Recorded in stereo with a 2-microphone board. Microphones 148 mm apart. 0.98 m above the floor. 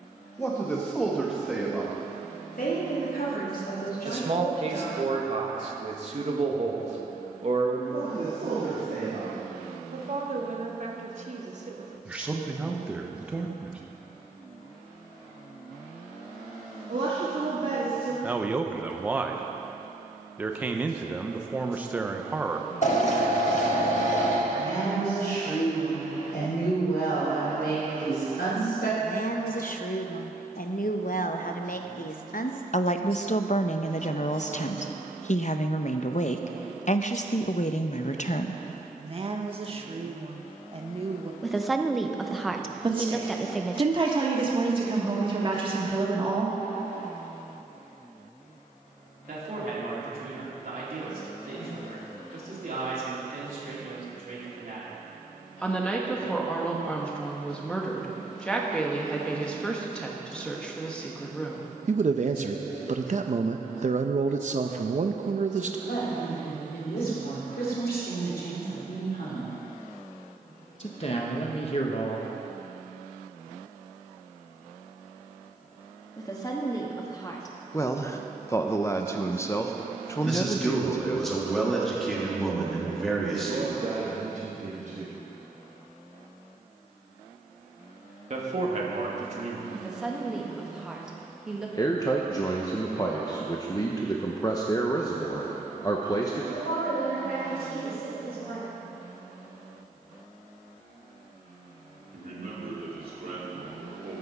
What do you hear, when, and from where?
0.4 s a man speaking: 15° left (ahead or behind), 1.5 m; by 2.1 s 15° right (ahead or behind), 1.9 m
2.6 s a woman speaking: 70° left (ahead or behind), 1.9 m
4.0 s a man speaking: 45° right (ahead or behind), 1.2 m
7.9 s a man speaking: 80° right, 1.9 m
9.9 s a woman speaking: 50° right (ahead or behind), 0.8 m
12.1 s a man speaking: 10° right (ahead or behind), 0.9 m
16.9 s a woman speaking: 65° right (ahead or behind), 1.6 m
18.2 s a man speaking: 10° right (ahead or behind), 0.6 m
22.8 s a drill: 50° left (ahead or behind), 1.3 m
24.5 s a woman speaking: 85° left, 3.5 m
29.0 s a woman speaking: 65° left (ahead or behind), 0.6 m
32.7 s a woman speaking: 50° left (ahead or behind), 0.5 m
39.0 s a woman speaking: 40° right (ahead or behind), 0.9 m
41.4 s a woman speaking: centre (ahead or behind), 0.6 m
42.8 s a woman speaking: 35° right (ahead or behind), 1.5 m
49.3 s a man speaking: 70° right (ahead or behind), 2.5 m
55.6 s a woman speaking: 5° left (ahead or behind), 1.3 m
61.9 s a man speaking: 55° right (ahead or behind), 0.5 m
65.9 s a woman speaking: 80° left, 3 m
70.8 s a man speaking: 40° left (ahead or behind), 0.9 m
76.2 s a woman speaking: 25° left (ahead or behind), 1.2 m
77.7 s a man speaking: 20° left (ahead or behind), 0.6 m
80.2 s a man speaking: centre (ahead or behind), 1.7 m
83.5 s a man speaking: 50° right (ahead or behind), 1.1 m
88.3 s a man speaking: 50° right (ahead or behind), 1.4 m
89.7 s a woman speaking: 5° right (ahead or behind), 1.3 m
91.8 s a man speaking: 25° left (ahead or behind), 0.7 m
96.5 s a woman speaking: 65° left (ahead or behind), 4 m
102.1 s a man speaking: 75° right (ahead or behind), 2.5 m